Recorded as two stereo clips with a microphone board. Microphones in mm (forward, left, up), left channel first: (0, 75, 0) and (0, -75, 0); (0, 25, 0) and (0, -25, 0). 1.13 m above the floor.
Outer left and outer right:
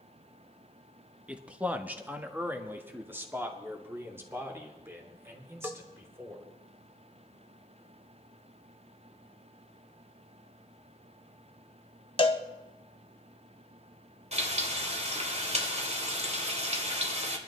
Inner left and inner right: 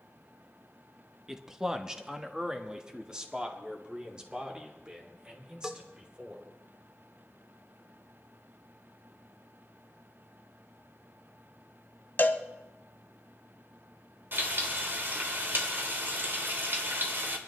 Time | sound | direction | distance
1.3 | a man speaking | 10° right (ahead or behind) | 1.0 m
5.6 | a bell | 10° right (ahead or behind) | 1.0 m
12.2 | a cowbell | 40° left (ahead or behind) | 1.2 m
14.3 | frying | 45° right (ahead or behind) | 2 m